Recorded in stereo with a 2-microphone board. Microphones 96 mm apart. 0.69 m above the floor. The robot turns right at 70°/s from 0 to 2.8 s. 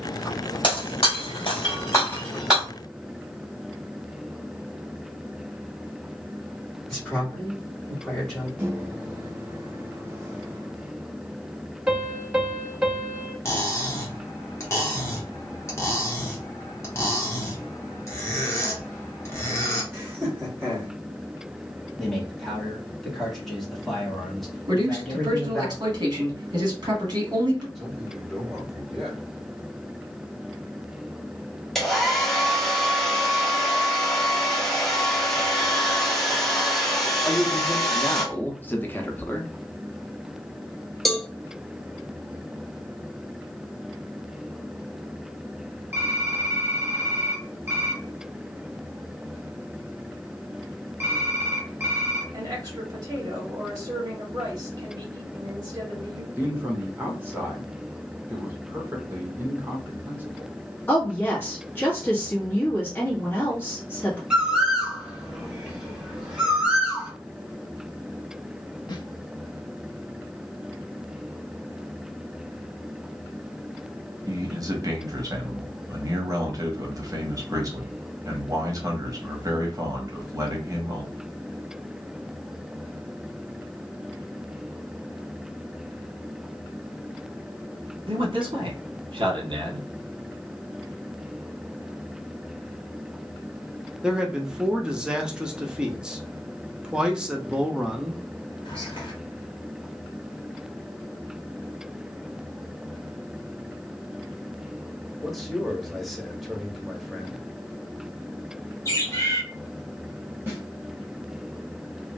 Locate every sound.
0.6 s breaking glass: 55° left (ahead or behind), 1.7 m; by 2.6 s 15° right (ahead or behind), 1.7 m
6.9 s a man speaking: 5° left (ahead or behind), 2 m
8.6 s a microwave: 20° right (ahead or behind), 0.8 m
11.9 s a piano: 5° right (ahead or behind), 0.9 m
13.4 s cutlery clinking: 30° left (ahead or behind), 0.9 m
19.9 s laughter: 20° right (ahead or behind), 1.5 m
22.0 s a man speaking: 5° left (ahead or behind), 1.2 m
24.7 s a man speaking: 45° right (ahead or behind), 1.5 m
27.8 s a man speaking: centre (ahead or behind), 1.8 m
31.8 s a hair dryer: 5° left (ahead or behind), 0.8 m
37.2 s a man speaking: 20° left (ahead or behind), 0.7 m
41.0 s a cowbell: 5° left (ahead or behind), 0.6 m
45.9 s typing on a keyboard: 25° right (ahead or behind), 0.7 m
52.3 s a woman speaking: 40° right (ahead or behind), 1.5 m
56.4 s a man speaking: 20° right (ahead or behind), 1.0 m
60.9 s a woman speaking: 25° left (ahead or behind), 1.4 m
64.3 s a bird: 5° right (ahead or behind), 0.9 m
68.9 s a snare drum: 45° left (ahead or behind), 0.7 m
74.3 s a man speaking: 35° right (ahead or behind), 0.9 m
88.1 s a man speaking: 55° right (ahead or behind), 1.2 m
94.0 s a man speaking: 10° right (ahead or behind), 0.6 m
98.7 s whispering: 60° left (ahead or behind), 0.9 m
105.2 s a man speaking: centre (ahead or behind), 0.9 m
108.8 s a bird: 30° left (ahead or behind), 1.2 m
110.5 s a snare drum: 20° right (ahead or behind), 1.2 m